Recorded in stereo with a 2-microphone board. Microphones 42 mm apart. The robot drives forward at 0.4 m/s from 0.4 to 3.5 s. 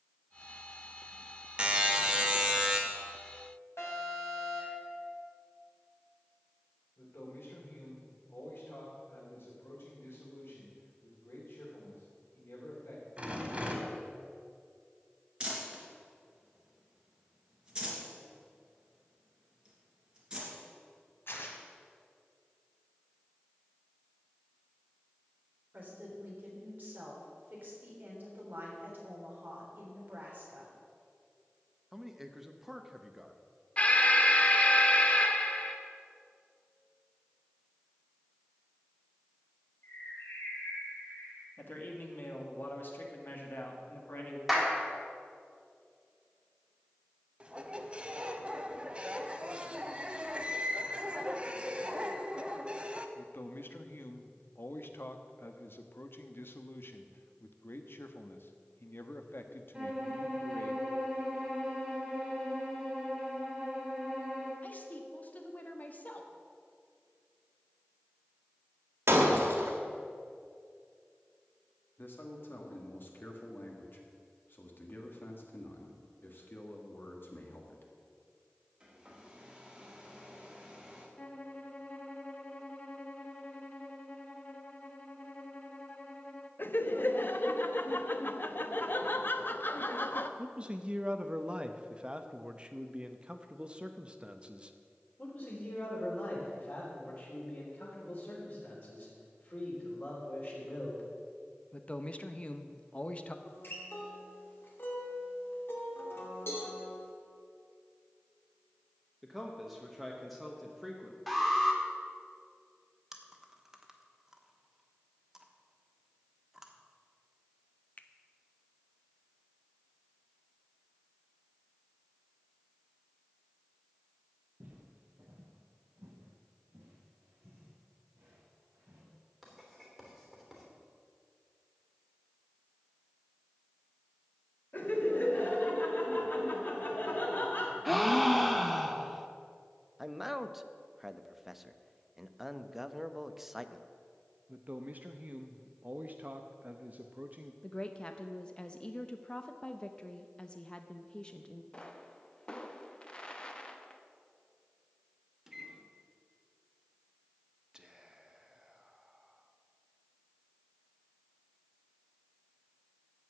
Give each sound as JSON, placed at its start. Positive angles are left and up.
{"t": 1.6, "sound": "a buzzer", "side_deg": -25, "distance_m": 1.1}
{"t": 3.8, "sound": "an alarm", "side_deg": 85, "distance_m": 4.0}
{"t": 7.0, "sound": "a man speaking", "side_deg": 75, "distance_m": 2.5}
{"t": 13.2, "sound": "a rattle", "side_deg": -30, "distance_m": 1.8}
{"t": 15.4, "sound": "crumpling", "side_deg": -25, "distance_m": 3.0}
{"t": 21.3, "sound": "tearing paper", "side_deg": 60, "distance_m": 1.5}
{"t": 25.7, "sound": "a woman speaking", "side_deg": -45, "distance_m": 3.5}
{"t": 31.9, "sound": "a man speaking", "side_deg": -10, "distance_m": 0.8}
{"t": 33.8, "sound": "an alarm", "side_deg": 30, "distance_m": 1.0}
{"t": 39.8, "sound": "a bird", "side_deg": 80, "distance_m": 4.0}
{"t": 41.6, "sound": "a man speaking", "side_deg": 50, "distance_m": 1.8}
{"t": 44.5, "sound": "a clap", "side_deg": -5, "distance_m": 3.0}
{"t": 47.4, "sound": "a squeak", "side_deg": -25, "distance_m": 0.8}
{"t": 53.2, "sound": "a man speaking", "side_deg": 60, "distance_m": 0.9}
{"t": 59.7, "sound": "a violin", "side_deg": -25, "distance_m": 4.0}
{"t": 64.6, "sound": "a woman speaking", "side_deg": 40, "distance_m": 1.3}
{"t": 69.1, "sound": "breaking glass", "side_deg": -75, "distance_m": 1.7}
{"t": 72.0, "sound": "a man speaking", "side_deg": 50, "distance_m": 1.8}
{"t": 78.8, "sound": "a hair dryer", "side_deg": -20, "distance_m": 1.8}
{"t": 81.2, "sound": "a violin", "side_deg": 35, "distance_m": 0.8}
{"t": 86.6, "sound": "laughter", "side_deg": 50, "distance_m": 0.8}
{"t": 90.4, "sound": "a man speaking", "side_deg": -25, "distance_m": 0.6}
{"t": 95.2, "sound": "a man speaking", "side_deg": 40, "distance_m": 3.5}
{"t": 101.7, "sound": "a man speaking", "side_deg": 30, "distance_m": 0.7}
{"t": 103.5, "sound": "a guitar", "side_deg": 60, "distance_m": 2.5}
{"t": 106.5, "sound": "a cowbell", "side_deg": 65, "distance_m": 3.5}
{"t": 109.2, "sound": "a man speaking", "side_deg": 0, "distance_m": 1.1}
{"t": 111.3, "sound": "an alarm", "side_deg": 0, "distance_m": 2.0}
{"t": 113.1, "sound": "chewing", "side_deg": -10, "distance_m": 1.2}
{"t": 118.0, "sound": "a finger snap", "side_deg": 35, "distance_m": 0.7}
{"t": 124.6, "sound": "footsteps", "side_deg": -45, "distance_m": 1.2}
{"t": 129.4, "sound": "writing", "side_deg": -5, "distance_m": 3.0}
{"t": 134.7, "sound": "laughter", "side_deg": 45, "distance_m": 2.0}
{"t": 137.8, "sound": "a gasp", "side_deg": 0, "distance_m": 0.7}
{"t": 140.0, "sound": "a man speaking", "side_deg": -10, "distance_m": 0.6}
{"t": 144.5, "sound": "a man speaking", "side_deg": -40, "distance_m": 0.6}
{"t": 147.6, "sound": "a woman speaking", "side_deg": 20, "distance_m": 0.5}
{"t": 151.7, "sound": "a pop", "side_deg": 20, "distance_m": 0.8}
{"t": 155.5, "sound": "a microwave", "side_deg": -10, "distance_m": 1.1}
{"t": 157.7, "sound": "whispering", "side_deg": -20, "distance_m": 0.9}